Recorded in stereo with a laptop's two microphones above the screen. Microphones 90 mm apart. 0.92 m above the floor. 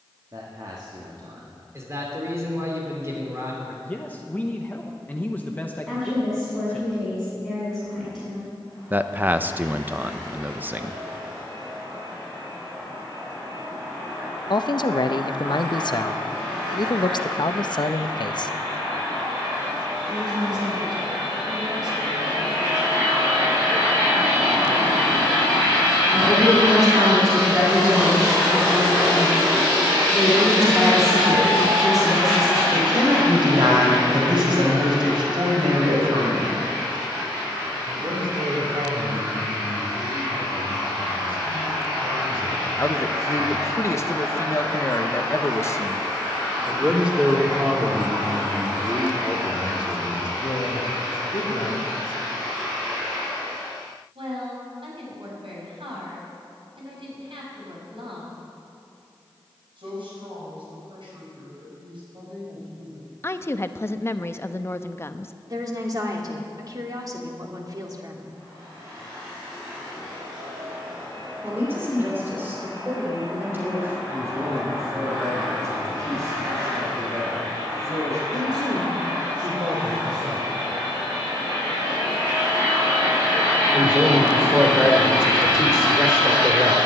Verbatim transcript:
that passed the Amazon. Is that the reason why you've been getting robbed? Yes, we need help, and he was the best I could After get. this, for a few days, Mary was quiet to him. That passed, he went on, unnoticing. All things are ready if the mind be so. It even looks the cloudless sun in the face. Determine that this is a most extraordinary economy. What is the economy you frequently find? How is it? Out of it grew the prettiest little female canary that ever was seen. What is their problem in the blue outlines of these broad strip lines? Well, I didn't work very hard, and I didn't have to work long. So strong is the pressure here that he's unable to move. I too had pleasant memories of the northern gums. There is an anxiety, a curiosity in what one feels for them. For me to see justice, accordingly, we went away. With one forever to kiss each other there. First, very soon, she parted herself. We've only forever to kiss each other there.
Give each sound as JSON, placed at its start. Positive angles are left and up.
{"t": 0.3, "sound": "a man speaking", "side_deg": -55, "distance_m": 2.5}
{"t": 1.7, "sound": "a man speaking", "side_deg": -30, "distance_m": 2.5}
{"t": 3.8, "sound": "a man speaking", "side_deg": 20, "distance_m": 0.9}
{"t": 5.9, "sound": "a woman speaking", "side_deg": -10, "distance_m": 5.5}
{"t": 8.9, "sound": "a man speaking", "side_deg": -20, "distance_m": 0.6}
{"t": 14.5, "sound": "a man speaking", "side_deg": 55, "distance_m": 0.6}
{"t": 20.1, "sound": "a woman speaking", "side_deg": -50, "distance_m": 4.5}
{"t": 26.1, "sound": "a woman speaking", "side_deg": 0, "distance_m": 2.5}
{"t": 32.7, "sound": "a woman speaking", "side_deg": -60, "distance_m": 5.0}
{"t": 37.9, "sound": "a man speaking", "side_deg": -75, "distance_m": 4.5}
{"t": 42.8, "sound": "a man speaking", "side_deg": 30, "distance_m": 0.9}
{"t": 46.7, "sound": "a man speaking", "side_deg": -10, "distance_m": 2.0}
{"t": 50.4, "sound": "a woman speaking", "side_deg": 55, "distance_m": 2.0}
{"t": 54.1, "sound": "a woman speaking", "side_deg": -75, "distance_m": 6.0}
{"t": 59.8, "sound": "a woman speaking", "side_deg": -70, "distance_m": 6.0}
{"t": 63.2, "sound": "a woman speaking", "side_deg": 30, "distance_m": 0.7}
{"t": 65.5, "sound": "a woman speaking", "side_deg": -45, "distance_m": 2.5}
{"t": 71.4, "sound": "a woman speaking", "side_deg": -25, "distance_m": 3.0}
{"t": 74.1, "sound": "a man speaking", "side_deg": -35, "distance_m": 6.0}
{"t": 78.3, "sound": "a man speaking", "side_deg": -60, "distance_m": 2.5}
{"t": 83.7, "sound": "a man speaking", "side_deg": -15, "distance_m": 3.0}